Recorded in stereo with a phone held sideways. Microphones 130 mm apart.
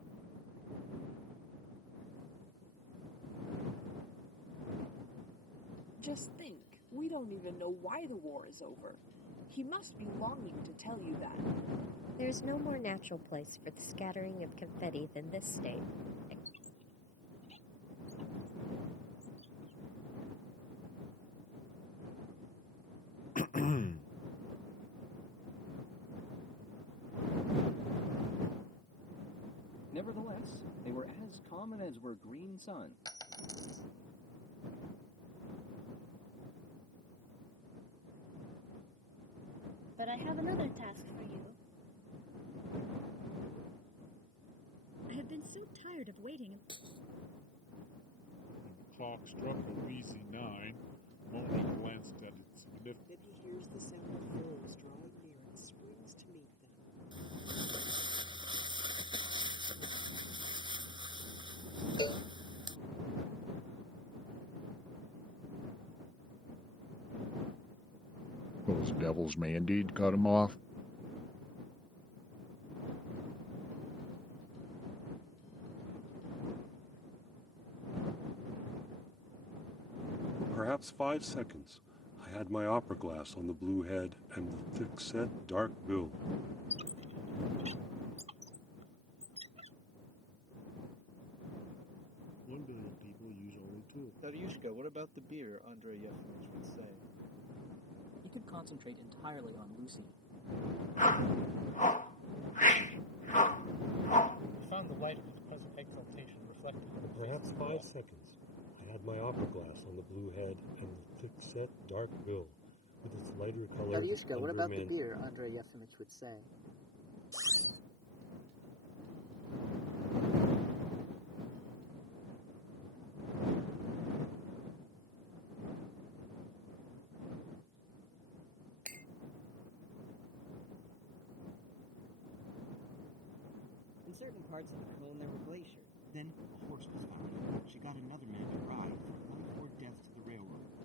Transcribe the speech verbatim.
Just think, we don't even know why the war is over. He must be longing to tell you that. There's no more natural place for the scattering of confetti than this state. Nevertheless, they were as common as were green suns. But I have another task for you. I have been so tired of waiting. When the clock struck a wheezy nine, Mona glanced at its significance. Then he hears the sound of foals drawing near and springs to meet them. Those devils may indeed cut him off. Perhaps five seconds. I had my opera glass on the blue head and the thick-set dark bill. One billion people use only two. Taryushka, what about the beer, Andrei Yefimовich would say? You could concentrate entirely on Lucy. I found the light of his present exaltation reflected in the Perhaps five seconds. I had my opera glass on the blue head and the thick-set dark bill, with its lighter color. Taryushka, what about the beer, Andrei Yefimovich would say? In certain parts of the cone there were glaciers. Then a horse was found. She got another man to ride from life or death to the railroad.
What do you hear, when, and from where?
6.0 s a woman speaking: 85° left
12.2 s a woman speaking: 75° left (ahead or behind)
16.4 s a squeak: 55° left (ahead or behind)
23.4 s throat clearing: 80° left
29.9 s a man speaking: 65° left (ahead or behind)
33.0 s a dropped coin: 30° left (ahead or behind)
40.0 s a woman speaking: 80° right
45.1 s a woman speaking: 65° right (ahead or behind)
46.7 s breaking glass: 40° left (ahead or behind)
48.6 s a man speaking: 80° left
53.1 s a woman speaking: 75° left (ahead or behind)
57.1 s crumpling: 35° right (ahead or behind)
62.0 s a cowbell: 35° left (ahead or behind)
68.7 s a man speaking: 5° left (ahead or behind)
80.4 s a man speaking: centre (ahead or behind)
86.7 s a squeak: 55° right (ahead or behind)
92.5 s a man speaking: 80° left
94.2 s a man speaking: 60° right (ahead or behind)
98.2 s a man speaking: 35° right (ahead or behind)
101.0 s a whoosh: 70° left (ahead or behind)
104.6 s a man speaking: 70° left (ahead or behind)
107.0 s a man speaking: 75° left (ahead or behind)
113.9 s a man speaking: 35° right (ahead or behind)
117.3 s a siren: 25° right (ahead or behind)
128.8 s breaking glass: 85° right
134.1 s a man speaking: 60° right (ahead or behind)
136.1 s a man speaking: 65° right (ahead or behind)